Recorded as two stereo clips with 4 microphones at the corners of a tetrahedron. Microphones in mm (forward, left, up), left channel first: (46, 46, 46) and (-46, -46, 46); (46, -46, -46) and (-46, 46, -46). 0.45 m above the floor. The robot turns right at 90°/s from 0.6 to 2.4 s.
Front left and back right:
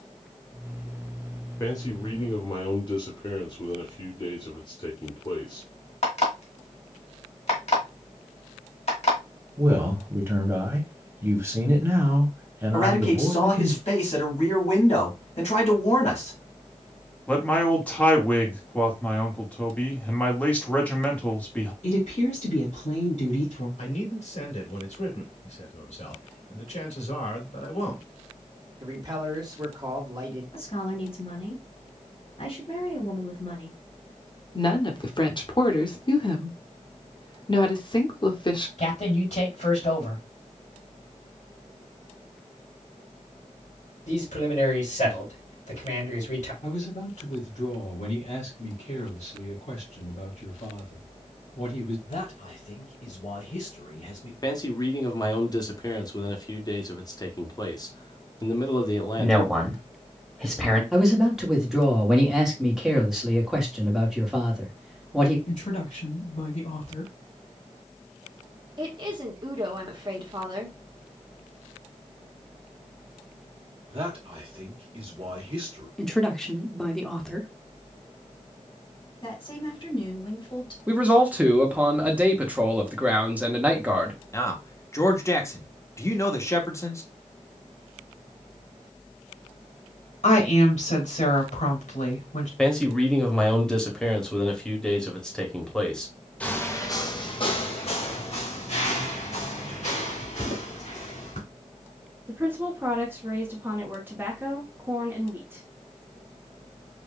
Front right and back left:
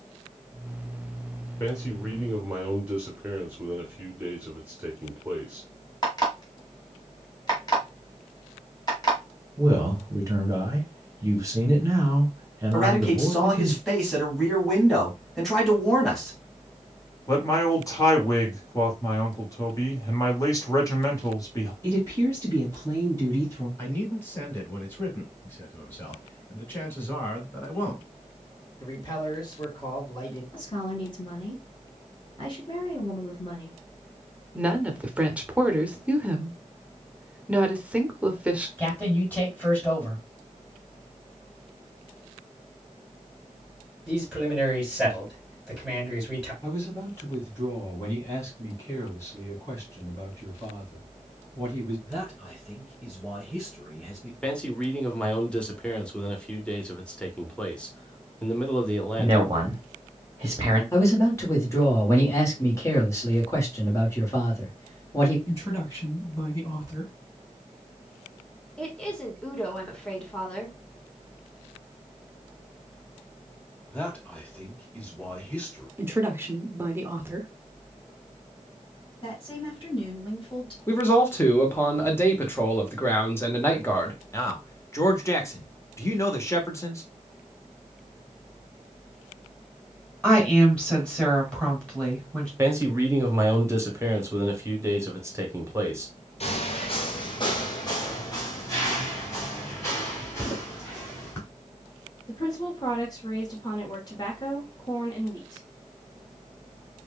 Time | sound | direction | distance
1.6 | a man speaking | 10° right | 0.9 m
6.0 | an alarm clock | 10° left | 1.8 m
9.6 | a man speaking | 175° left | 1.3 m
12.7 | a man speaking | 40° left | 2 m
17.3 | a man speaking | 25° right | 1.2 m
21.8 | a woman speaking | 20° left | 2.5 m
23.8 | a man speaking | 25° left | 1.9 m
28.8 | a man speaking | 90° right | 1.9 m
30.5 | a woman speaking | 5° left | 2.5 m
34.5 | a woman speaking | 60° left | 0.8 m
38.8 | a man speaking | 30° left | 3.5 m
44.1 | a man speaking | 40° left | 3.5 m
46.6 | a man speaking | 25° left | 2.5 m
52.1 | a man speaking | 45° left | 2.5 m
54.4 | a man speaking | 25° left | 0.9 m
59.2 | a man speaking | 145° left | 1.1 m
60.9 | a man speaking | 55° right | 1.3 m
65.5 | a man speaking | 20° left | 3.5 m
68.8 | a woman speaking | 120° right | 1.2 m
73.9 | a man speaking | 120° right | 1.7 m
76.0 | a man speaking | 130° left | 0.8 m
79.2 | a woman speaking | straight ahead | 2 m
80.9 | a man speaking | 75° right | 0.9 m
84.3 | a man speaking | 5° right | 0.9 m
90.2 | a woman speaking | 35° left | 2 m
92.6 | a man speaking | 125° left | 1.1 m
96.4 | footsteps | 30° right | 0.6 m
102.3 | a woman speaking | 70° right | 1.1 m